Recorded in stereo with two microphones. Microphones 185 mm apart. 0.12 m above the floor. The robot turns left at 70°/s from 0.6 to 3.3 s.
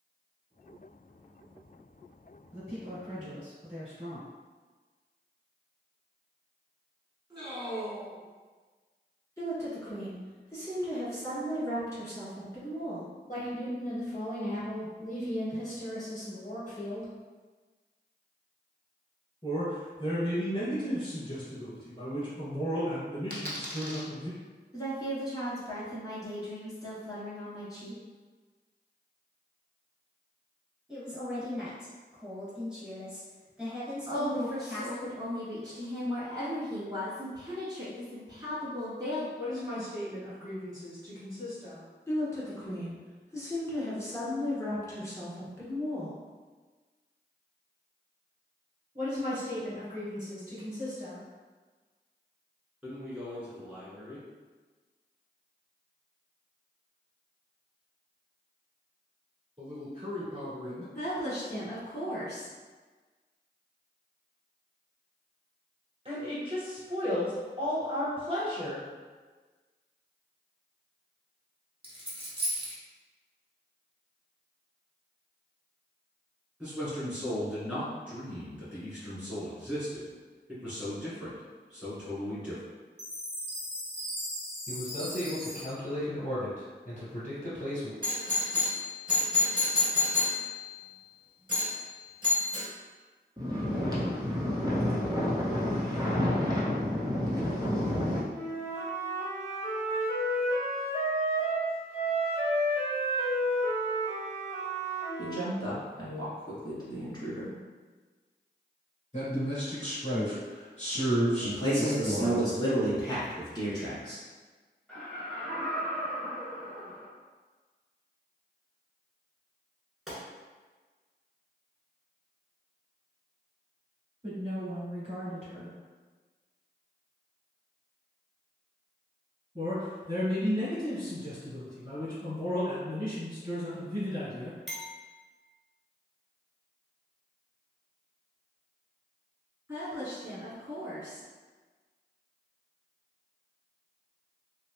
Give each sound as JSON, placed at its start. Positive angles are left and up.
{"t": 2.5, "sound": "a man speaking", "azimuth_deg": -20, "distance_m": 1.8}
{"t": 7.3, "sound": "a man speaking", "side_deg": -25, "distance_m": 1.2}
{"t": 9.4, "sound": "a woman speaking", "side_deg": 15, "distance_m": 1.5}
{"t": 13.3, "sound": "a woman speaking", "side_deg": 45, "distance_m": 1.6}
{"t": 19.4, "sound": "a man speaking", "side_deg": 25, "distance_m": 1.2}
{"t": 23.3, "sound": "a dropped coin", "side_deg": -50, "distance_m": 0.6}
{"t": 24.7, "sound": "a woman speaking", "side_deg": 20, "distance_m": 1.2}
{"t": 30.9, "sound": "a woman speaking", "side_deg": -5, "distance_m": 1.3}
{"t": 34.1, "sound": "a woman speaking", "side_deg": -20, "distance_m": 1.1}
{"t": 39.4, "sound": "a woman speaking", "side_deg": -20, "distance_m": 1.3}
{"t": 42.1, "sound": "a woman speaking", "side_deg": 15, "distance_m": 1.0}
{"t": 49.0, "sound": "a woman speaking", "side_deg": -45, "distance_m": 1.5}
{"t": 52.8, "sound": "a man speaking", "side_deg": -5, "distance_m": 1.2}
{"t": 59.6, "sound": "a man speaking", "side_deg": -30, "distance_m": 1.5}
{"t": 61.0, "sound": "a woman speaking", "side_deg": 45, "distance_m": 1.4}
{"t": 66.0, "sound": "a woman speaking", "side_deg": -35, "distance_m": 1.4}
{"t": 71.8, "sound": "a dropped coin", "side_deg": -30, "distance_m": 0.9}
{"t": 76.6, "sound": "a man speaking", "side_deg": -10, "distance_m": 1.9}
{"t": 83.0, "sound": "a chime", "side_deg": -20, "distance_m": 0.8}
{"t": 84.7, "sound": "a man speaking", "side_deg": 35, "distance_m": 1.8}
{"t": 88.0, "sound": "a doorbell", "side_deg": -30, "distance_m": 1.8}
{"t": 93.4, "sound": "snoring", "side_deg": -20, "distance_m": 0.7}
{"t": 98.3, "sound": "a flute", "side_deg": 35, "distance_m": 1.6}
{"t": 105.2, "sound": "a woman speaking", "side_deg": 25, "distance_m": 1.1}
{"t": 109.1, "sound": "a man speaking", "side_deg": 40, "distance_m": 1.8}
{"t": 111.4, "sound": "a man speaking", "side_deg": 20, "distance_m": 1.1}
{"t": 114.9, "sound": "laughter", "side_deg": 5, "distance_m": 1.3}
{"t": 120.1, "sound": "a gunshot", "side_deg": 0, "distance_m": 0.9}
{"t": 124.2, "sound": "a woman speaking", "side_deg": -35, "distance_m": 1.7}
{"t": 129.6, "sound": "a man speaking", "side_deg": -20, "distance_m": 2.0}
{"t": 134.7, "sound": "a clink", "side_deg": 0, "distance_m": 0.9}
{"t": 139.7, "sound": "a woman speaking", "side_deg": -15, "distance_m": 1.4}